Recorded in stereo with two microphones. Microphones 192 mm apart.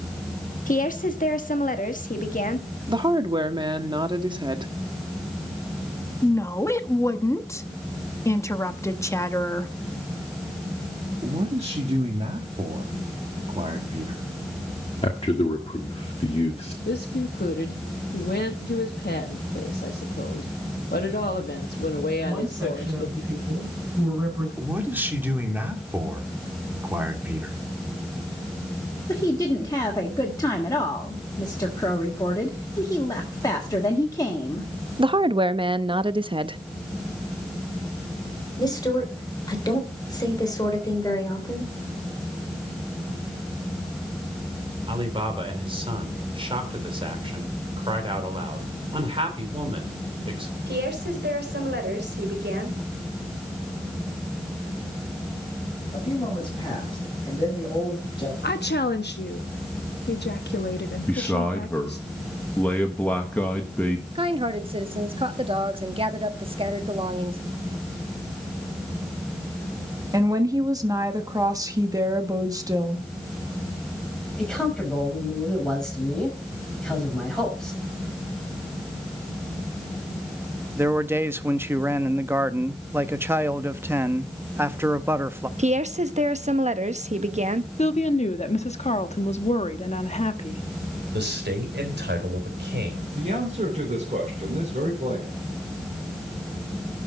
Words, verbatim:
Pierre says there are some letters, he began. The hardware man nodded his head. No, it wouldn't, interrupted Chatterer. What is she doing that for? Inquired Peter. After the reproof, the youth... This concluded, he went to his patent place, I suppose. But at all events, went away on his horse. What is she doing that for? Inquired Peter. But he didn't have a good time at all, Mister Crow reported. He left faster than he came. The hardware man nodded his head. Miss Stewart, I don't say this sort of thing very often. Ali Baba and his son, shocked at this action, cried out aloud, "Unhappy woman!" Pierre says there are some letters, he began. A few moments passed, and then the old gentleman... I challenge you, he ejaculated. Beside her lay a black-eyed baby. Kind-hearted citizens caught the dogs and gathered up the scattered belongings. And when he was nigh the cross, he there abode still. Be comfortable it was to me, because of my hopes. There were days when she ran in the garden, like a child of ten, after a butterfly. Pierre says there are some letters, he began. Sylvia knew that Missus Carleton was worried and unhappy. The state and title of the king. The answer to this question is very plain.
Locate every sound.
0.7 s a woman speaking: 45° left (ahead or behind), 1.4 m
2.9 s a woman speaking: 25° right (ahead or behind), 1.1 m
6.2 s a woman speaking: 15° left (ahead or behind), 0.9 m
11.2 s a man speaking: 30° right (ahead or behind), 1.3 m
15.0 s a man speaking: 30° left (ahead or behind), 1.3 m
16.9 s a woman speaking: 55° left (ahead or behind), 1.3 m
22.2 s a woman speaking: 10° right (ahead or behind), 5.5 m
24.6 s a man speaking: 10° right (ahead or behind), 2.5 m
29.1 s a woman speaking: 20° left (ahead or behind), 1.4 m
35.0 s a woman speaking: 25° right (ahead or behind), 0.5 m
38.6 s a woman speaking: 20° left (ahead or behind), 3 m
44.9 s a man speaking: 30° right (ahead or behind), 3 m
50.7 s a woman speaking: 65° right (ahead or behind), 3 m
55.9 s a man speaking: 25° left (ahead or behind), 5.5 m
58.4 s a woman speaking: 60° left (ahead or behind), 0.8 m
61.1 s a man speaking: 10° left (ahead or behind), 1.2 m
64.2 s a woman speaking: 30° right (ahead or behind), 1.2 m
70.1 s a woman speaking: 20° right (ahead or behind), 1.5 m
74.4 s a man speaking: 5° left (ahead or behind), 5.5 m
80.8 s a man speaking: 10° right (ahead or behind), 0.7 m
85.6 s a woman speaking: 35° right (ahead or behind), 0.8 m
87.8 s a woman speaking: 35° left (ahead or behind), 1.0 m
91.1 s a man speaking: 65° right (ahead or behind), 3.5 m
93.2 s a man speaking: 40° right (ahead or behind), 3.5 m